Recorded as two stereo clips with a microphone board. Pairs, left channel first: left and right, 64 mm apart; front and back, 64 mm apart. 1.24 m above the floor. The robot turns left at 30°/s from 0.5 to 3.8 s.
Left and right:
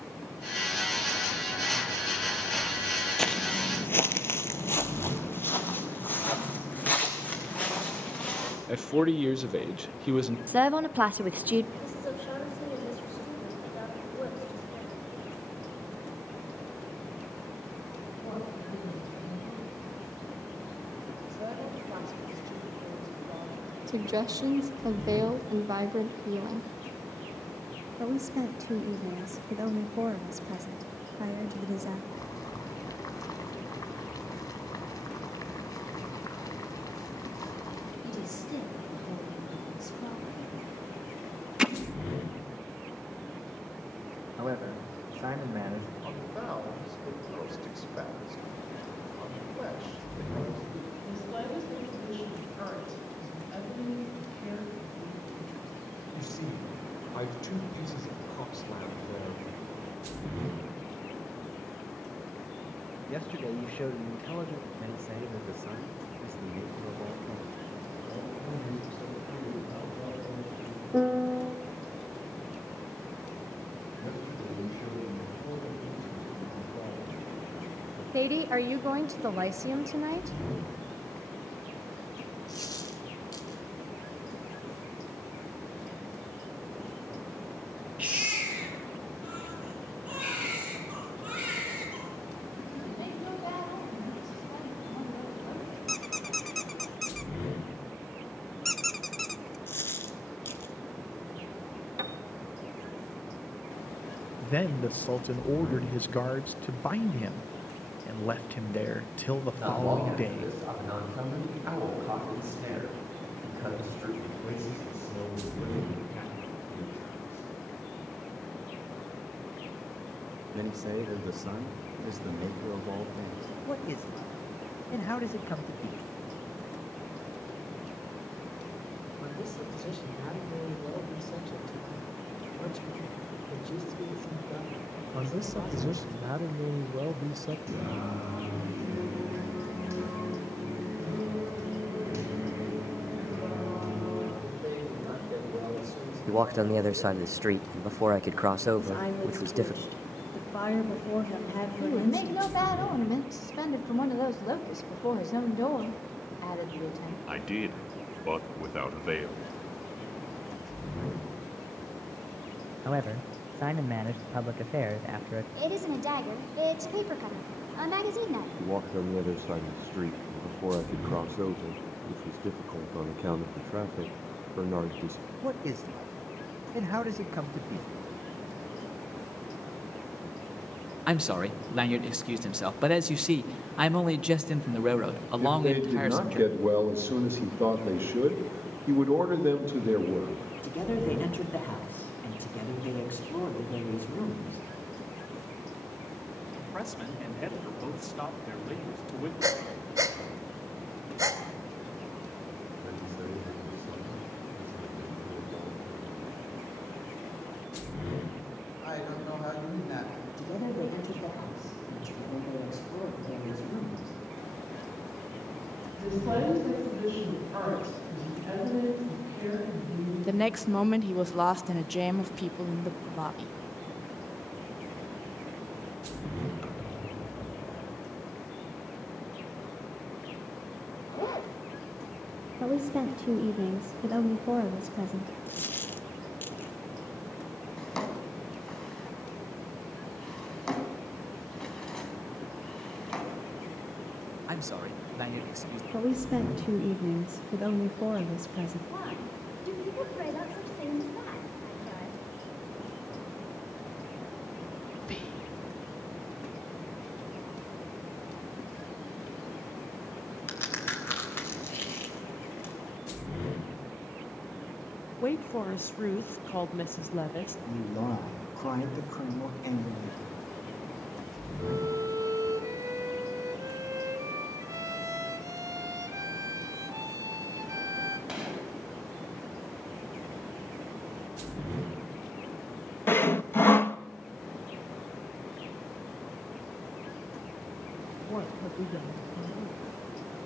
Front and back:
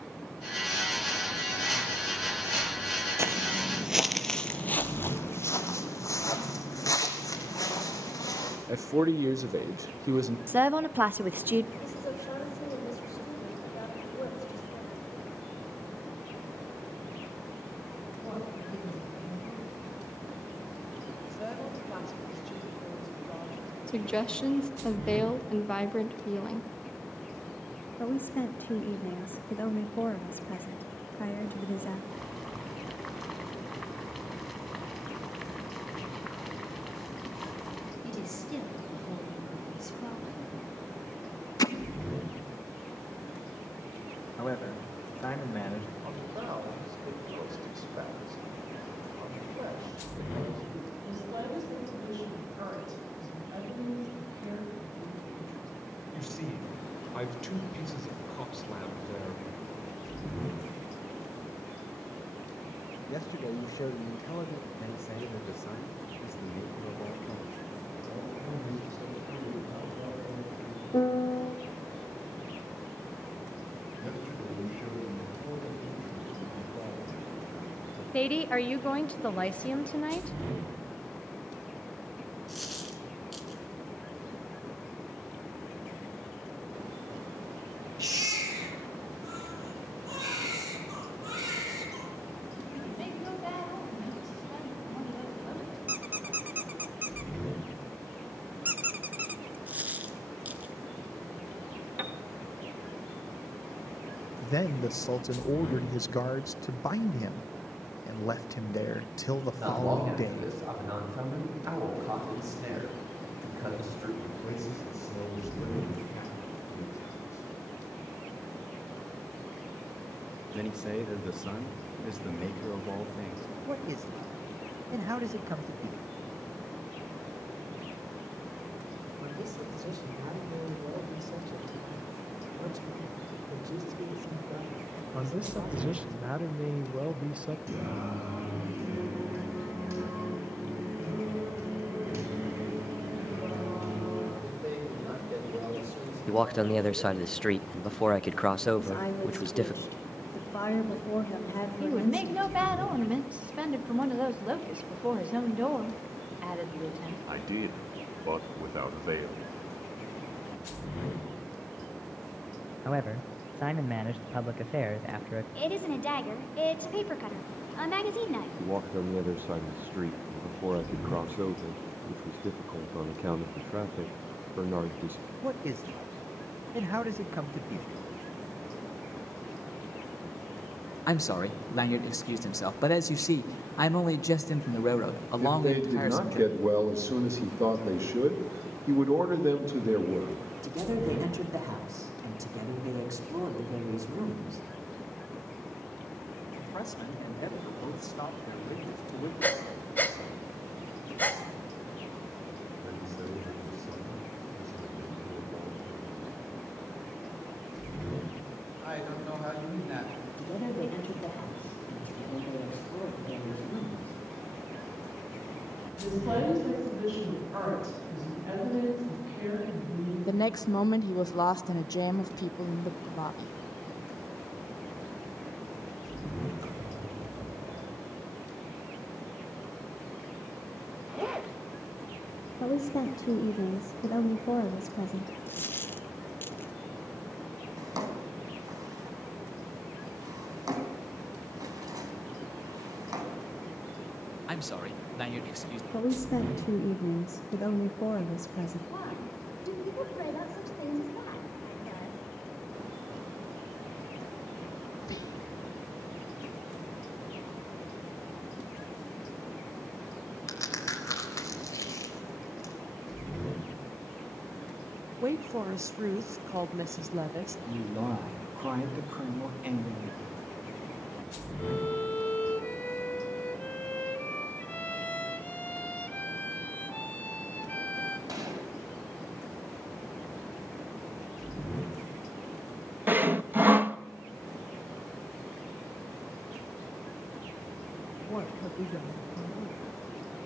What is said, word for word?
At forty years of age, he was in. Serve on a platter with stewed. Suggestions of veiled and vibrant feeling. But we spent two evenings with only four of us present prior to the disaster. However, Simon managed on the ground with grocery scraps. On the flesh, the color of the slightest intuition of courage, evidently prepared to be. You see, I've two pieces of cock's lamb there. Yesterday you showed an intelligent men say that the sun is the maker of all things. Katie, are you going to the Lyceum tonight? Then the Sultan ordered his guards to bind him and left him there till the following day. This, of an oncoming owl caught in a snare to cut the street in places the snow was bringing the capital to its house. Many say that the sun is the maker of all things. What is love? And how does it come to be? On this supposition, matter may well be subject to time. What's more, the juicy and done. On this supposition, matter may well be subject. He walked on the other side of the street, and before I could cross over, which was difficult. The fire before him had for an instant. He would make no bad ornament suspended from one of those locusts before his own door, added the lieutenant. I did, but without avail. However, Simon managed public affairs after a... It isn't a dagger, it's a paper cutter. A magazine knife. He walked on the other side of the street, and before I could cross over, which was difficult on account of the traffic, Bernard dis... What is love? And how does it come to be? I'm sorry, Lanyard excused himself, but as you see, I'm only just in from the railroad, a long and tiresome journey. If they did not get well as soon as he thought they should, he would order them to their work. Together they entered the house, and together they explored the various rooms. The pressman and editor both stopped their labors to witness. Men say that the sun is the maker of all things. I don't know how you mean that. Together they entered the house, and together they explored the various rooms. The slightest exhibition of art is an evidence of care and beauty. The next moment he was lost in a jam of people in the lobby. But we spent two evenings with only four of us present. I'm sorry, Lanyard excused me. But we spent two evenings with only four of us present. Why? Do people pray about such things as that? I cried. B. Wake Forest Ruth, called Missus Levis. You lie, cried the colonel angrily. What have we done with my work?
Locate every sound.
3.2 s footsteps: 170° left, 1.8 m; by 8.5 s 25° left, 6 m
8.7 s a man speaking: 170° right, 1.0 m
10.5 s a woman speaking: 140° right, 0.6 m
11.8 s a woman speaking: 35° left, 6.5 m
18.2 s a woman speaking: 100° left, 7.5 m
21.3 s a woman speaking: 90° right, 3 m
23.9 s a woman speaking: 75° right, 1.3 m
28.0 s a woman speaking: 60° right, 1.5 m
32.1 s boiling: 90° left, 2.5 m
38.0 s a woman speaking: 85° left, 3.5 m
41.6 s hammering: 10° right, 1.5 m
44.4 s a man speaking: 65° right, 2 m
46.0 s a man speaking: 175° right, 4 m
51.0 s a woman speaking: 170° left, 8.5 m
56.1 s a man speaking: 85° left, 4 m
63.1 s a man speaking: 20° left, 1.2 m
64.8 s a man speaking: 40° right, 1.7 m
68.1 s a man speaking: 160° left, 5.5 m
70.9 s a piano: 15° right, 2 m
74.0 s a man speaking: 105° left, 6.5 m
78.1 s a woman speaking: 65° right, 1.0 m
82.5 s a dropped coin: 90° left, 4 m
88.0 s a baby crying: 160° right, 8.5 m
92.6 s a woman speaking: 90° left, 9.5 m
95.9 s a squeak: 175° left, 0.6 m
99.7 s a dropped coin: 125° left, 1.7 m
102.0 s a piano: 120° right, 1.6 m
104.4 s a man speaking: 25° left, 0.9 m
109.6 s a man speaking: 145° right, 8.5 m
114.2 s a man speaking: 40° left, 5 m
120.5 s a man speaking: 100° right, 1.8 m
123.7 s a man speaking: 140° left, 0.9 m
129.2 s a man speaking: 170° left, 3.5 m
135.1 s a man speaking: 110° right, 0.8 m
137.7 s singing: 140° right, 8.5 m
144.4 s a man speaking: 135° right, 6.5 m
146.3 s a man speaking: 75° right, 0.5 m
148.8 s a woman speaking: 45° left, 2.5 m
151.8 s a woman speaking: 110° left, 2 m
157.3 s a man speaking: 170° right, 1.2 m
162.8 s a man speaking: 115° right, 0.6 m
165.6 s a woman speaking: 65° right, 1.9 m
168.6 s a man speaking: 130° right, 0.7 m
175.4 s a man speaking: 130° right, 0.7 m
181.1 s a man speaking: 15° right, 1.1 m
185.4 s a man speaking: 140° right, 2.5 m
190.6 s a man speaking: 150° left, 3.5 m
196.5 s a man speaking: 5° left, 3 m
199.4 s breathing: 60° right, 3 m
202.8 s a man speaking: 145° right, 4.5 m
208.8 s a man speaking: 110° left, 7 m
210.4 s a man speaking: 65° left, 3 m
216.0 s a woman speaking: 150° right, 8.5 m
220.3 s a woman speaking: straight ahead, 0.8 m
226.6 s a squeak: 165° left, 3.5 m
231.1 s a zipper: 105° left, 1.1 m
232.6 s a woman speaking: 20° right, 0.8 m
235.5 s a dropped coin: 45° left, 0.8 m
237.8 s a drawer: 170° left, 3 m
244.5 s a man speaking: 90° right, 0.9 m
245.9 s a woman speaking: 20° right, 1.0 m
248.9 s a woman speaking: 35° left, 4.5 m
255.0 s whispering: 15° left, 0.5 m
260.5 s a crack: 35° left, 4.5 m
265.2 s a woman speaking: 145° left, 1.0 m
267.6 s a man speaking: 115° left, 1.9 m
271.6 s a violin: 65° right, 2.5 m
278.3 s a gunshot: 165° right, 6 m
283.1 s sawing: 130° left, 0.6 m
288.3 s a woman speaking: 60° left, 1.3 m